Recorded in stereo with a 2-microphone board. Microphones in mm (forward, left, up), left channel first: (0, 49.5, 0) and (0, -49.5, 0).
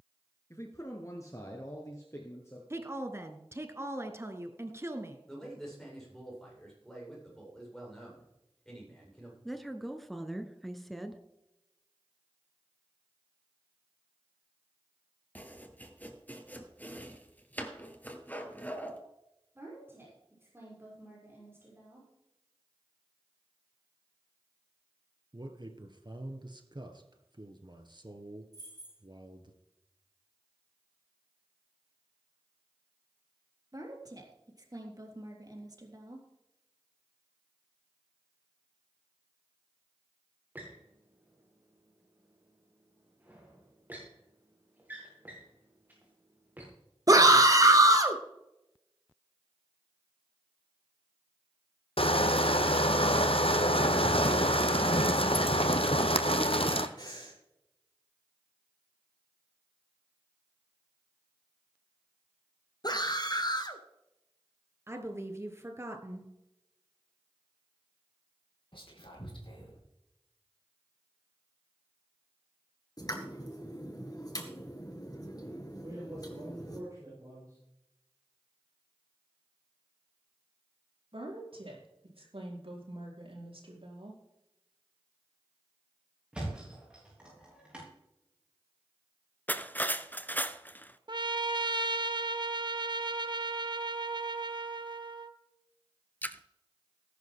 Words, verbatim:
If we put on one side all these figments of... Take all then, take all, I tell you, and kill me. The way the Spanish bullfighters play with the bull is well known. Any man can... Let her go, father, I said. Burnt it, exclaimed both Margaret and Mister Bell. What a profound disgust fills my soul while... The... Burnt it, exclaimed both Margaret and Mister Bell. I believe you've forgotten. Burnt it, exclaimed both Margaret and Mister Bell.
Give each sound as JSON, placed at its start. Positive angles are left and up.
{"t": 0.5, "sound": "a man speaking", "side_deg": 30, "distance_m": 1.3}
{"t": 2.7, "sound": "a woman speaking", "side_deg": -25, "distance_m": 1.2}
{"t": 5.3, "sound": "a man speaking", "side_deg": 5, "distance_m": 8.0}
{"t": 9.4, "sound": "a woman speaking", "side_deg": 0, "distance_m": 1.1}
{"t": 15.3, "sound": "chopping", "side_deg": 20, "distance_m": 1.5}
{"t": 19.6, "sound": "a woman speaking", "side_deg": -25, "distance_m": 5.5}
{"t": 25.3, "sound": "a man speaking", "side_deg": -50, "distance_m": 1.9}
{"t": 28.5, "sound": "keys jangling", "side_deg": -40, "distance_m": 5.5}
{"t": 33.7, "sound": "a woman speaking", "side_deg": -40, "distance_m": 3.0}
{"t": 40.5, "sound": "a squeak", "side_deg": -20, "distance_m": 4.5}
{"t": 47.1, "sound": "a scream", "side_deg": -35, "distance_m": 1.5}
{"t": 52.0, "sound": "crushing", "side_deg": 70, "distance_m": 1.0}
{"t": 57.0, "sound": "breathing", "side_deg": 45, "distance_m": 4.5}
{"t": 62.8, "sound": "a scream", "side_deg": 45, "distance_m": 1.5}
{"t": 64.9, "sound": "a woman speaking", "side_deg": -25, "distance_m": 1.8}
{"t": 68.7, "sound": "whispering", "side_deg": 60, "distance_m": 3.5}
{"t": 73.0, "sound": "a pop", "side_deg": 40, "distance_m": 1.9}
{"t": 75.8, "sound": "a man speaking", "side_deg": -35, "distance_m": 7.0}
{"t": 81.1, "sound": "a woman speaking", "side_deg": -70, "distance_m": 5.0}
{"t": 86.3, "sound": "a thud", "side_deg": -10, "distance_m": 6.5}
{"t": 89.5, "sound": "cutlery clinking", "side_deg": 20, "distance_m": 0.7}
{"t": 91.1, "sound": "a trumpet", "side_deg": -50, "distance_m": 0.9}
{"t": 96.2, "sound": "a splash", "side_deg": 20, "distance_m": 0.6}